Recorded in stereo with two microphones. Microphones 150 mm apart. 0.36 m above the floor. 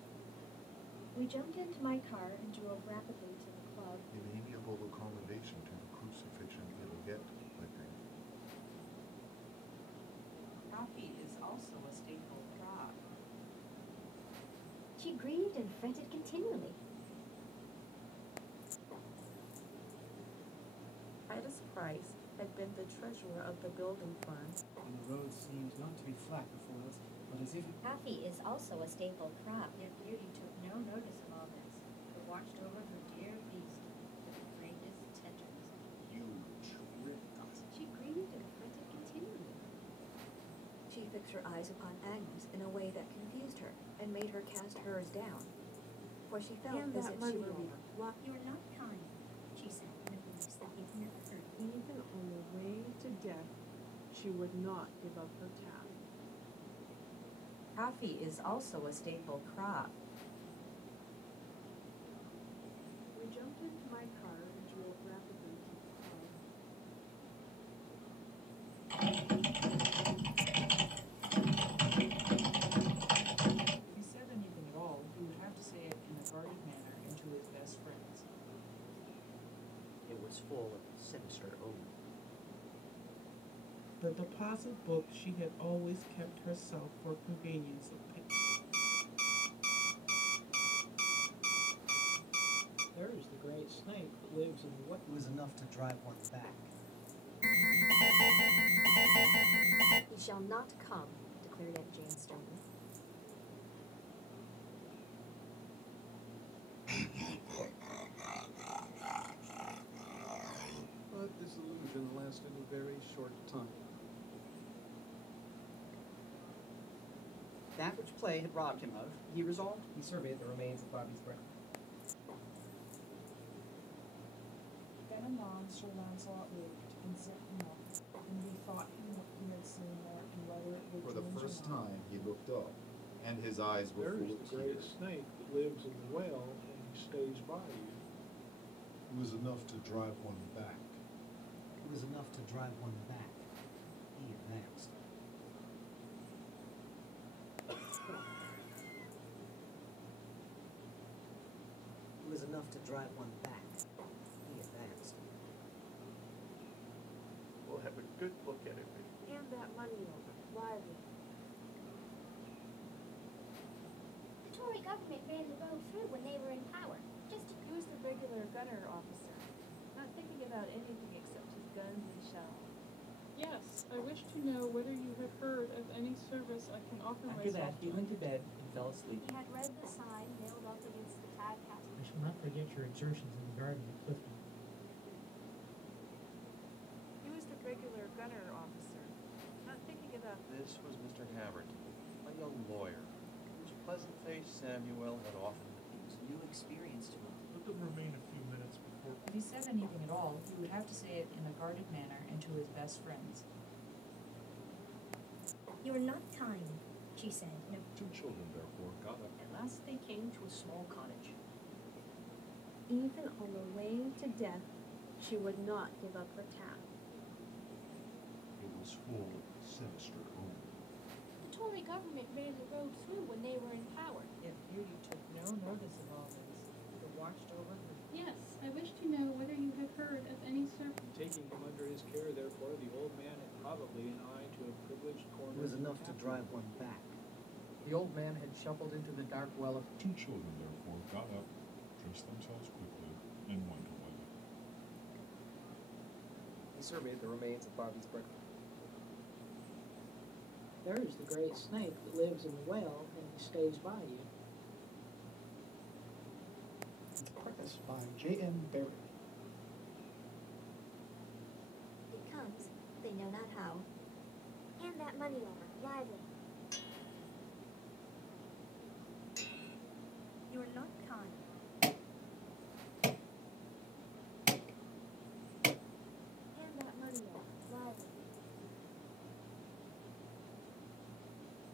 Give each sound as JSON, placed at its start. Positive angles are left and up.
{"t": 1.1, "sound": "a woman speaking", "side_deg": 35, "distance_m": 1.6}
{"t": 4.1, "sound": "a man speaking", "side_deg": -15, "distance_m": 1.1}
{"t": 10.7, "sound": "a woman speaking", "side_deg": 55, "distance_m": 2.5}
{"t": 15.0, "sound": "a woman speaking", "side_deg": 10, "distance_m": 1.2}
{"t": 21.3, "sound": "a woman speaking", "side_deg": 15, "distance_m": 0.9}
{"t": 24.8, "sound": "a man speaking", "side_deg": 40, "distance_m": 1.9}
{"t": 27.8, "sound": "a woman speaking", "side_deg": -45, "distance_m": 1.1}
{"t": 29.8, "sound": "a woman speaking", "side_deg": 45, "distance_m": 2.0}
{"t": 35.9, "sound": "a man speaking", "side_deg": 45, "distance_m": 2.0}
{"t": 37.7, "sound": "a woman speaking", "side_deg": 0, "distance_m": 1.3}
{"t": 40.9, "sound": "a woman speaking", "side_deg": 20, "distance_m": 1.0}
{"t": 46.7, "sound": "a woman speaking", "side_deg": -10, "distance_m": 0.8}
{"t": 48.2, "sound": "a woman speaking", "side_deg": -55, "distance_m": 3.0}
{"t": 51.6, "sound": "a woman speaking", "side_deg": -20, "distance_m": 0.9}
{"t": 57.8, "sound": "a woman speaking", "side_deg": 20, "distance_m": 1.3}
{"t": 63.1, "sound": "a woman speaking", "side_deg": 40, "distance_m": 2.5}
{"t": 68.9, "sound": "typing on a keyboard", "side_deg": -65, "distance_m": 3.5}
{"t": 73.9, "sound": "a woman speaking", "side_deg": -55, "distance_m": 2.5}
{"t": 80.1, "sound": "a man speaking", "side_deg": 15, "distance_m": 1.0}
{"t": 84.0, "sound": "a woman speaking", "side_deg": 60, "distance_m": 1.7}
{"t": 88.3, "sound": "an alarm clock", "side_deg": -60, "distance_m": 1.2}
{"t": 93.0, "sound": "a man speaking", "side_deg": 45, "distance_m": 1.3}
{"t": 95.1, "sound": "a man speaking", "side_deg": 20, "distance_m": 1.9}
{"t": 97.4, "sound": "an alarm", "side_deg": -20, "distance_m": 1.4}
{"t": 100.1, "sound": "a woman speaking", "side_deg": 20, "distance_m": 1.0}
{"t": 106.9, "sound": "laughter", "side_deg": 5, "distance_m": 1.7}
{"t": 111.1, "sound": "a man speaking", "side_deg": -25, "distance_m": 1.0}
{"t": 117.8, "sound": "a man speaking", "side_deg": 15, "distance_m": 1.1}
{"t": 120.0, "sound": "a man speaking", "side_deg": 45, "distance_m": 2.0}
{"t": 125.1, "sound": "a woman speaking", "side_deg": 45, "distance_m": 1.9}
{"t": 131.0, "sound": "a man speaking", "side_deg": 35, "distance_m": 1.6}
{"t": 134.0, "sound": "a man speaking", "side_deg": -10, "distance_m": 1.0}
{"t": 139.1, "sound": "a man speaking", "side_deg": 40, "distance_m": 2.0}
{"t": 141.8, "sound": "a man speaking", "side_deg": 40, "distance_m": 2.5}
{"t": 147.7, "sound": "a cough", "side_deg": 20, "distance_m": 0.9}
{"t": 152.2, "sound": "a man speaking", "side_deg": 20, "distance_m": 1.1}
{"t": 157.7, "sound": "a man speaking", "side_deg": -15, "distance_m": 1.2}
{"t": 159.3, "sound": "a woman speaking", "side_deg": 10, "distance_m": 0.9}
{"t": 164.4, "sound": "a woman speaking", "side_deg": -20, "distance_m": 1.1}
{"t": 167.6, "sound": "a woman speaking", "side_deg": -30, "distance_m": 1.1}
{"t": 173.4, "sound": "a woman speaking", "side_deg": 30, "distance_m": 1.5}
{"t": 177.3, "sound": "a man speaking", "side_deg": -35, "distance_m": 1.1}
{"t": 179.2, "sound": "a woman speaking", "side_deg": -15, "distance_m": 1.8}
{"t": 182.0, "sound": "a man speaking", "side_deg": -75, "distance_m": 3.0}
{"t": 187.2, "sound": "a woman speaking", "side_deg": 0, "distance_m": 0.9}
{"t": 190.5, "sound": "a man speaking", "side_deg": -10, "distance_m": 1.2}
{"t": 195.9, "sound": "a man speaking", "side_deg": 30, "distance_m": 2.0}
{"t": 197.5, "sound": "a man speaking", "side_deg": -30, "distance_m": 1.9}
{"t": 199.2, "sound": "a woman speaking", "side_deg": -60, "distance_m": 2.5}
{"t": 205.8, "sound": "a woman speaking", "side_deg": -50, "distance_m": 1.9}
{"t": 208.0, "sound": "a man speaking", "side_deg": 0, "distance_m": 1.0}
{"t": 209.4, "sound": "a man speaking", "side_deg": 0, "distance_m": 1.5}
{"t": 212.9, "sound": "a woman speaking", "side_deg": -15, "distance_m": 1.2}
{"t": 218.6, "sound": "a man speaking", "side_deg": 50, "distance_m": 2.5}
{"t": 221.4, "sound": "a woman speaking", "side_deg": -30, "distance_m": 1.0}
{"t": 224.4, "sound": "a woman speaking", "side_deg": -45, "distance_m": 1.1}
{"t": 228.1, "sound": "a woman speaking", "side_deg": -60, "distance_m": 2.0}
{"t": 231.0, "sound": "a man speaking", "side_deg": 0, "distance_m": 1.2}
{"t": 235.5, "sound": "a man speaking", "side_deg": -10, "distance_m": 1.1}
{"t": 237.8, "sound": "a man speaking", "side_deg": -20, "distance_m": 1.3}
{"t": 240.0, "sound": "a man speaking", "side_deg": -55, "distance_m": 1.6}
{"t": 246.8, "sound": "a man speaking", "side_deg": -25, "distance_m": 0.9}
{"t": 250.8, "sound": "a man speaking", "side_deg": -25, "distance_m": 0.9}
{"t": 257.2, "sound": "a man speaking", "side_deg": -50, "distance_m": 1.4}
{"t": 262.1, "sound": "a woman speaking", "side_deg": 20, "distance_m": 1.3}
{"t": 264.8, "sound": "a woman speaking", "side_deg": 5, "distance_m": 0.8}
{"t": 266.7, "sound": "a bell", "side_deg": 25, "distance_m": 0.8}
{"t": 270.5, "sound": "a woman speaking", "side_deg": 15, "distance_m": 1.5}
{"t": 271.8, "sound": "an alarm", "side_deg": -60, "distance_m": 3.0}
{"t": 276.6, "sound": "a woman speaking", "side_deg": -25, "distance_m": 1.3}